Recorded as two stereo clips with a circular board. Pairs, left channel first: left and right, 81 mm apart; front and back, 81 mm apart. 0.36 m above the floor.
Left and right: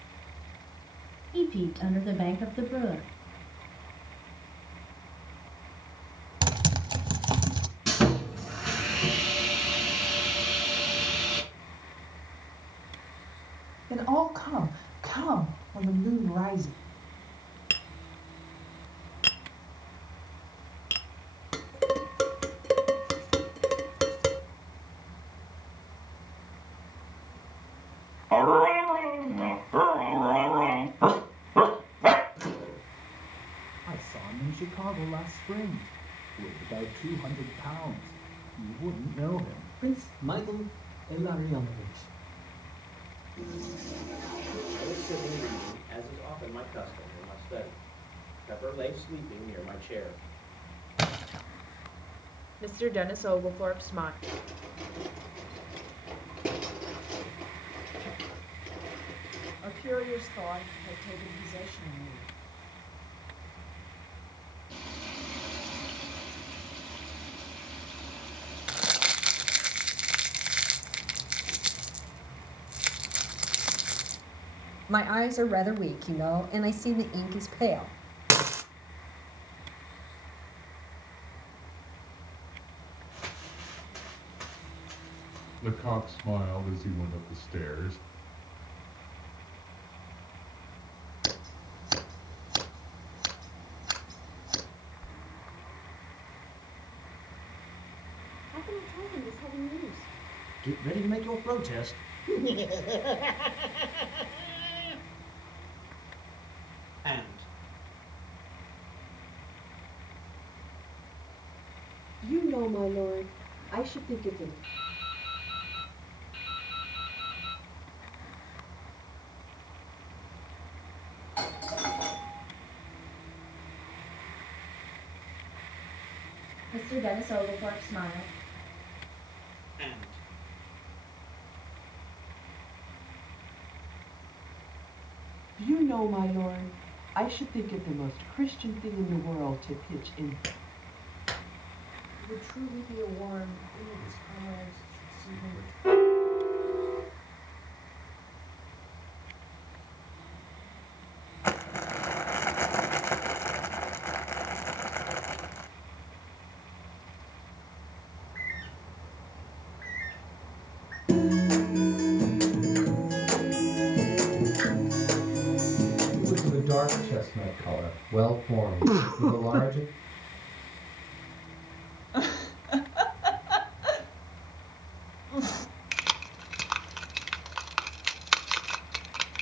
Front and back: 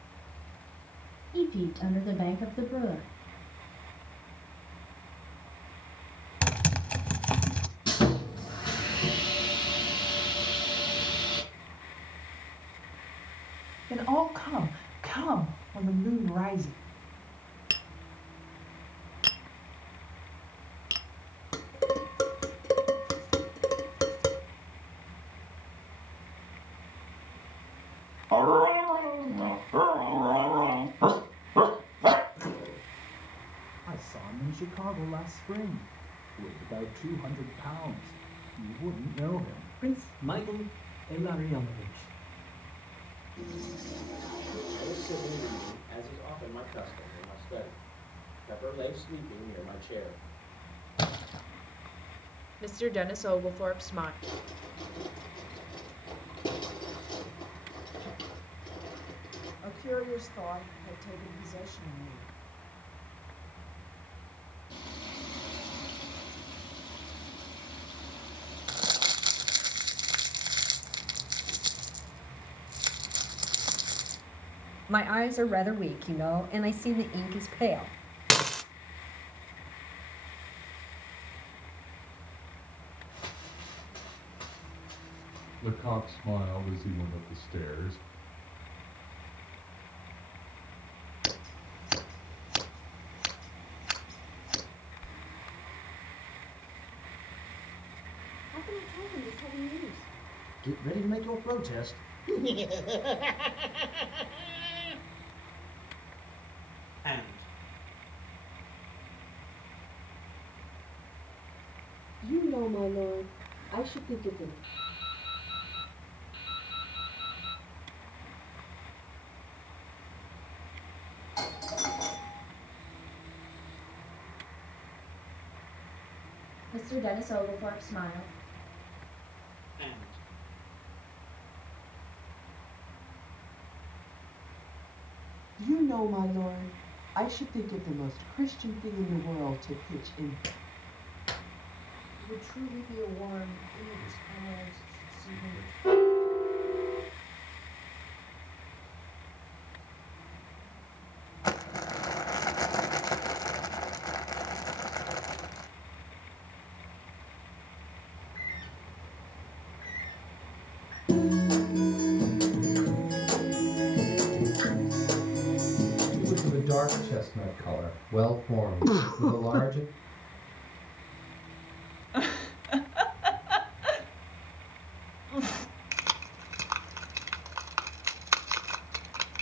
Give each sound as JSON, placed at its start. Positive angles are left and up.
{"t": 1.3, "sound": "a woman speaking", "azimuth_deg": 15, "distance_m": 2.0}
{"t": 6.4, "sound": "typing on a keyboard", "azimuth_deg": -75, "distance_m": 0.7}
{"t": 7.9, "sound": "sawing", "azimuth_deg": 0, "distance_m": 3.5}
{"t": 13.9, "sound": "a woman speaking", "azimuth_deg": -110, "distance_m": 2.0}
{"t": 17.7, "sound": "tapping", "azimuth_deg": 145, "distance_m": 0.5}
{"t": 21.5, "sound": "dishes clattering", "azimuth_deg": 5, "distance_m": 0.9}
{"t": 28.3, "sound": "a dog barking", "azimuth_deg": -165, "distance_m": 1.2}
{"t": 32.4, "sound": "a microwave", "azimuth_deg": 5, "distance_m": 0.7}
{"t": 33.9, "sound": "a man speaking", "azimuth_deg": -135, "distance_m": 1.6}
{"t": 39.8, "sound": "a man speaking", "azimuth_deg": -60, "distance_m": 2.5}
{"t": 43.4, "sound": "a toilet flushing", "azimuth_deg": 30, "distance_m": 6.5}
{"t": 44.7, "sound": "a man speaking", "azimuth_deg": 20, "distance_m": 5.5}
{"t": 51.0, "sound": "a splash", "azimuth_deg": 0, "distance_m": 0.8}
{"t": 52.6, "sound": "a woman speaking", "azimuth_deg": -105, "distance_m": 0.9}
{"t": 54.2, "sound": "a drawer", "azimuth_deg": -10, "distance_m": 3.5}
{"t": 59.6, "sound": "a woman speaking", "azimuth_deg": -15, "distance_m": 2.0}
{"t": 64.7, "sound": "frying", "azimuth_deg": 10, "distance_m": 6.0}
{"t": 68.7, "sound": "crumpling", "azimuth_deg": -165, "distance_m": 0.6}
{"t": 74.9, "sound": "a woman speaking", "azimuth_deg": -120, "distance_m": 1.5}
{"t": 78.3, "sound": "dishes clattering", "azimuth_deg": -85, "distance_m": 0.8}
{"t": 83.1, "sound": "crumpling", "azimuth_deg": -5, "distance_m": 4.5}
{"t": 85.6, "sound": "a man speaking", "azimuth_deg": 10, "distance_m": 6.5}
{"t": 91.2, "sound": "scissors", "azimuth_deg": -100, "distance_m": 3.0}
{"t": 95.0, "sound": "a whoosh", "azimuth_deg": 80, "distance_m": 0.6}
{"t": 98.5, "sound": "a woman speaking", "azimuth_deg": -40, "distance_m": 1.1}
{"t": 100.6, "sound": "a man speaking", "azimuth_deg": -5, "distance_m": 2.5}
{"t": 102.3, "sound": "laughter", "azimuth_deg": 85, "distance_m": 1.3}
{"t": 107.0, "sound": "a man speaking", "azimuth_deg": -50, "distance_m": 1.9}
{"t": 112.2, "sound": "a woman speaking", "azimuth_deg": 10, "distance_m": 6.0}
{"t": 114.6, "sound": "dripping", "azimuth_deg": 5, "distance_m": 6.0}
{"t": 121.4, "sound": "a doorbell", "azimuth_deg": 30, "distance_m": 2.0}
{"t": 126.7, "sound": "a woman speaking", "azimuth_deg": -20, "distance_m": 2.0}
{"t": 129.8, "sound": "a man speaking", "azimuth_deg": 10, "distance_m": 6.5}
{"t": 135.6, "sound": "a woman speaking", "azimuth_deg": -155, "distance_m": 2.0}
{"t": 140.4, "sound": "a clap", "azimuth_deg": 0, "distance_m": 4.0}
{"t": 142.2, "sound": "a man speaking", "azimuth_deg": 40, "distance_m": 1.9}
{"t": 145.8, "sound": "a piano", "azimuth_deg": 20, "distance_m": 4.0}
{"t": 151.4, "sound": "crumpling", "azimuth_deg": 35, "distance_m": 0.7}
{"t": 158.2, "sound": "a bird", "azimuth_deg": 20, "distance_m": 4.0}
{"t": 161.1, "sound": "a guitar", "azimuth_deg": 10, "distance_m": 4.0}
{"t": 166.2, "sound": "a man speaking", "azimuth_deg": -35, "distance_m": 3.0}
{"t": 168.8, "sound": "a giggle", "azimuth_deg": -40, "distance_m": 0.8}
{"t": 172.1, "sound": "a giggle", "azimuth_deg": 75, "distance_m": 0.8}
{"t": 175.9, "sound": "keys jangling", "azimuth_deg": 180, "distance_m": 0.6}